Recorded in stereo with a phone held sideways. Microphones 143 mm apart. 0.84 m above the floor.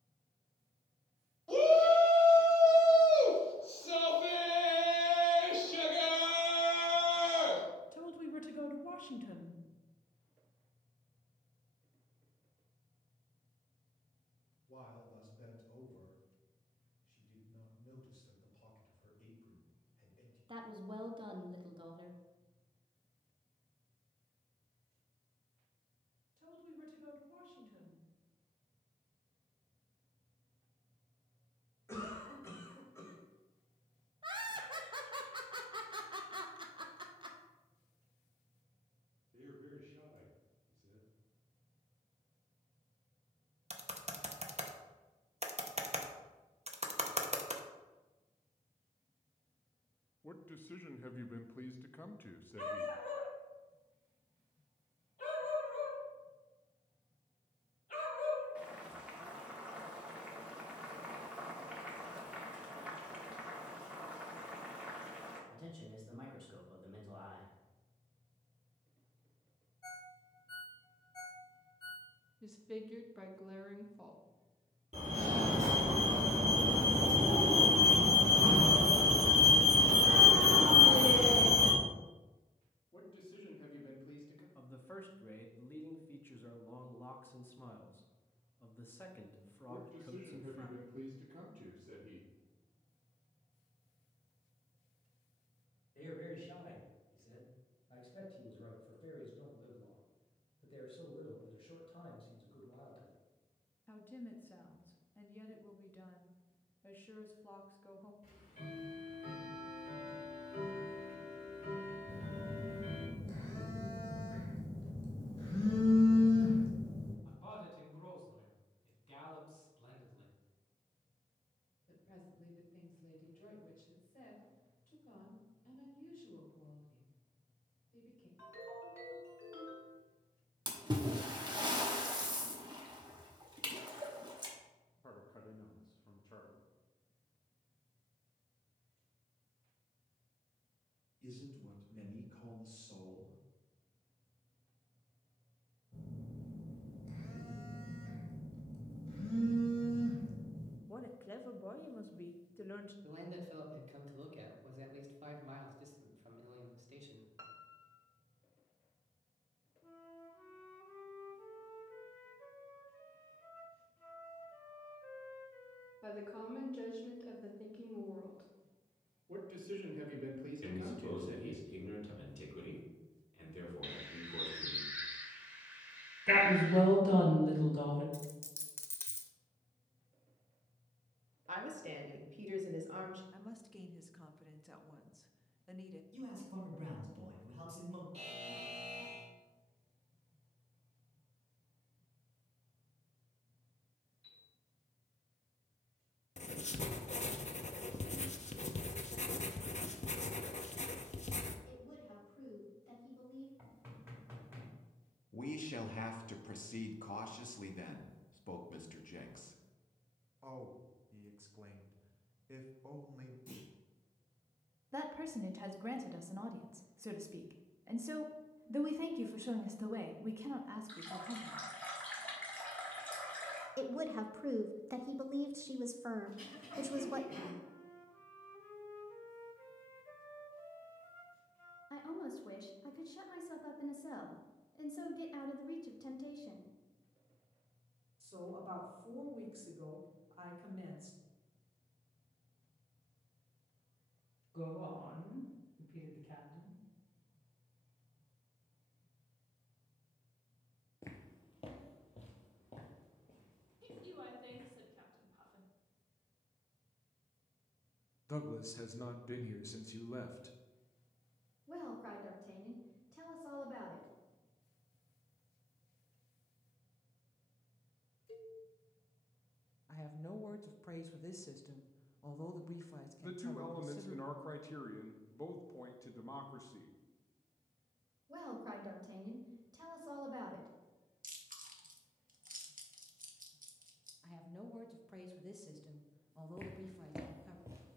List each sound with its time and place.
1.5 s a shout: 5° left (ahead or behind), 2 m; by 7.6 s 65° left (ahead or behind), 3 m
7.9 s a woman speaking: 65° left (ahead or behind), 0.8 m
14.7 s a man speaking: 80° left, 3 m
20.5 s a woman speaking: 35° right (ahead or behind), 1.0 m
26.4 s a woman speaking: 75° right (ahead or behind), 2.5 m
31.9 s a cough: 20° left (ahead or behind), 2 m
34.2 s laughter: 35° right (ahead or behind), 0.6 m
39.3 s a man speaking: 55° right (ahead or behind), 1.3 m
43.7 s typing on a keyboard: 50° right (ahead or behind), 0.7 m
50.2 s a man speaking: 15° left (ahead or behind), 0.6 m
52.6 s a dog barking: 70° left (ahead or behind), 2 m
58.5 s boiling: 10° right (ahead or behind), 1.5 m
65.5 s a man speaking: 35° right (ahead or behind), 1.8 m
69.8 s a ringtone: 30° left (ahead or behind), 1.4 m
72.4 s a woman speaking: 5° right (ahead or behind), 0.7 m
74.9 s a fire alarm: 55° right (ahead or behind), 2.5 m
82.9 s a man speaking: 40° left (ahead or behind), 1.6 m
84.5 s a man speaking: 15° left (ahead or behind), 1.0 m
89.7 s a man speaking: 70° right (ahead or behind), 1.7 m
96.0 s a man speaking: 75° left (ahead or behind), 3.5 m
97.9 s a man speaking: 45° left (ahead or behind), 3.5 m
103.9 s a woman speaking: 15° left (ahead or behind), 1.0 m
108.2 s ticking: 80° left, 2 m
112.1 s a phone buzzing: 40° left (ahead or behind), 2.5 m
117.2 s a man speaking: 45° left (ahead or behind), 3.5 m
121.9 s a woman speaking: 80° left, 3.5 m
128.4 s a ringtone: 20° right (ahead or behind), 3 m
130.7 s a splash: 30° right (ahead or behind), 1.1 m
135.0 s a man speaking: 30° left (ahead or behind), 0.8 m
141.2 s a man speaking: 75° left (ahead or behind), 3.5 m
145.9 s a phone buzzing: 45° left (ahead or behind), 1.5 m
150.9 s a woman speaking: 15° left (ahead or behind), 0.6 m
153.0 s a man speaking: 55° right (ahead or behind), 1.3 m
157.4 s a piano: 20° right (ahead or behind), 0.5 m
159.8 s a flute: 15° left (ahead or behind), 1.3 m
166.0 s a woman speaking: 10° left (ahead or behind), 1.2 m
169.3 s a man speaking: 75° right (ahead or behind), 1.4 m
170.6 s a man speaking: 55° left (ahead or behind), 2.5 m
173.8 s a bird: 10° right (ahead or behind), 0.9 m
176.3 s a woman speaking: 80° left, 2.5 m
178.1 s a dropped coin: 15° left (ahead or behind), 0.5 m
181.5 s a woman speaking: 60° right (ahead or behind), 1.1 m
183.3 s a woman speaking: centre (ahead or behind), 0.7 m
186.1 s a man speaking: 55° right (ahead or behind), 3 m
188.1 s a buzzer: 50° right (ahead or behind), 1.5 m
194.2 s a piano: 35° right (ahead or behind), 3.5 m
196.4 s writing: 55° left (ahead or behind), 0.5 m
201.7 s a woman speaking: 65° left (ahead or behind), 3.5 m
203.6 s knocking: 15° right (ahead or behind), 2 m
205.3 s a man speaking: 70° left (ahead or behind), 0.8 m
210.4 s a man speaking: 15° right (ahead or behind), 0.9 m
213.5 s a clunk: 70° left (ahead or behind), 3 m
214.9 s a woman speaking: 20° right (ahead or behind), 0.8 m
220.9 s a running tap: 10° left (ahead or behind), 1.8 m
223.8 s a woman speaking: 20° right (ahead or behind), 0.6 m
226.3 s throat clearing: 80° right, 3 m
227.6 s a flute: 15° left (ahead or behind), 1.5 m
231.9 s a woman speaking: 30° left (ahead or behind), 1.1 m
238.2 s a woman speaking: 45° right (ahead or behind), 1.8 m
244.5 s a woman speaking: 75° left (ahead or behind), 2.5 m
251.0 s footsteps: 20° left (ahead or behind), 0.8 m; by 254.7 s 65° left (ahead or behind), 3 m
253.8 s a woman speaking: 35° right (ahead or behind), 2 m
258.3 s a man speaking: 20° left (ahead or behind), 0.7 m
261.7 s a woman speaking: centre (ahead or behind), 1.4 m
268.3 s a cowbell: 40° left (ahead or behind), 0.7 m
269.9 s a woman speaking: 20° left (ahead or behind), 0.6 m
273.2 s a man speaking: 20° left (ahead or behind), 0.8 m
278.3 s a woman speaking: 30° right (ahead or behind), 1.3 m
281.2 s chewing: 70° right (ahead or behind), 0.9 m
284.2 s a woman speaking: centre (ahead or behind), 0.8 m
286.6 s footsteps: 15° left (ahead or behind), 1.0 m; by 288.0 s 20° right (ahead or behind), 1.4 m